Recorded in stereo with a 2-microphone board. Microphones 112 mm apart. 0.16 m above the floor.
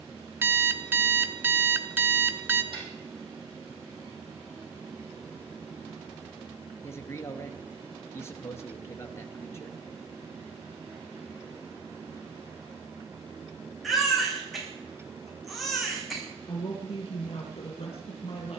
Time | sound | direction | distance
0.4 | an alarm clock | 15° right (ahead or behind) | 1.0 m
2.7 | a snare drum | 55° right (ahead or behind) | 7 m
6.8 | a man speaking | 25° left (ahead or behind) | 2 m
13.8 | a baby crying | centre (ahead or behind) | 5.5 m
16.5 | a woman speaking | 60° left (ahead or behind) | 4 m